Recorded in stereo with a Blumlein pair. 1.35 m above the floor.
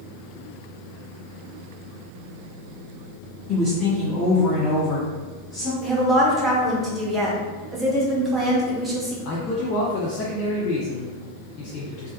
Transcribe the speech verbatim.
He was thinking over and over. So we have a lot of traveling to do yet. As it has been planned that we shall see. I put you off for the secondary reason. You seem to just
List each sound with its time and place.
3.5 s a woman speaking: 5° left, 1.1 m; by 5.7 s 30° left, 2.5 m
5.8 s a woman speaking: 15° right, 1.0 m
9.2 s a man speaking: 40° left, 0.5 m